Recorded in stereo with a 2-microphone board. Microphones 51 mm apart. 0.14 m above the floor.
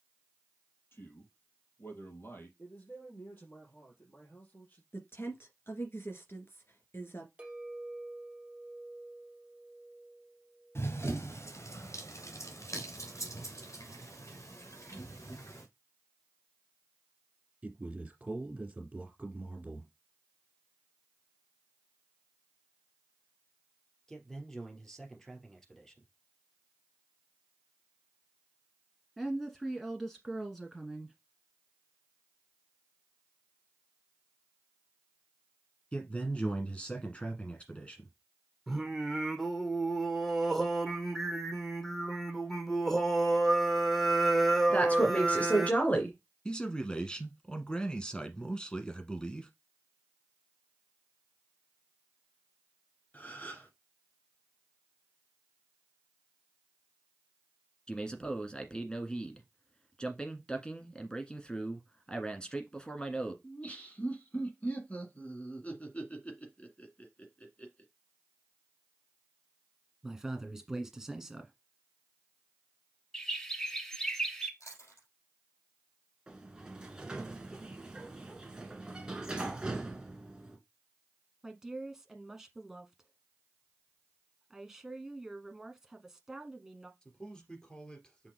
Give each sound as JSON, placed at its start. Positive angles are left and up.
{"t": 0.9, "sound": "a man speaking", "side_deg": 45, "distance_m": 4.0}
{"t": 2.6, "sound": "a man speaking", "side_deg": 45, "distance_m": 4.0}
{"t": 4.9, "sound": "a woman speaking", "side_deg": 50, "distance_m": 2.0}
{"t": 7.4, "sound": "a clink", "side_deg": -25, "distance_m": 2.0}
{"t": 10.8, "sound": "running footsteps", "side_deg": 60, "distance_m": 1.7}
{"t": 17.6, "sound": "a man speaking", "side_deg": -30, "distance_m": 2.5}
{"t": 24.1, "sound": "a man speaking", "side_deg": 10, "distance_m": 2.5}
{"t": 29.2, "sound": "a woman speaking", "side_deg": 0, "distance_m": 1.2}
{"t": 35.9, "sound": "a man speaking", "side_deg": 25, "distance_m": 1.4}
{"t": 38.7, "sound": "singing", "side_deg": 5, "distance_m": 1.3}
{"t": 44.7, "sound": "a woman speaking", "side_deg": 30, "distance_m": 1.9}
{"t": 46.5, "sound": "a man speaking", "side_deg": 20, "distance_m": 1.1}
{"t": 53.1, "sound": "a gasp", "side_deg": 35, "distance_m": 1.5}
{"t": 57.9, "sound": "a man speaking", "side_deg": 20, "distance_m": 1.3}
{"t": 63.4, "sound": "laughter", "side_deg": 30, "distance_m": 1.7}
{"t": 70.0, "sound": "a man speaking", "side_deg": -10, "distance_m": 1.4}
{"t": 73.1, "sound": "a bird", "side_deg": 10, "distance_m": 1.5}
{"t": 74.6, "sound": "chewing", "side_deg": 70, "distance_m": 4.5}
{"t": 76.3, "sound": "a sliding door", "side_deg": -15, "distance_m": 1.8}
{"t": 81.4, "sound": "a woman speaking", "side_deg": -10, "distance_m": 1.1}
{"t": 87.0, "sound": "a man speaking", "side_deg": 15, "distance_m": 2.5}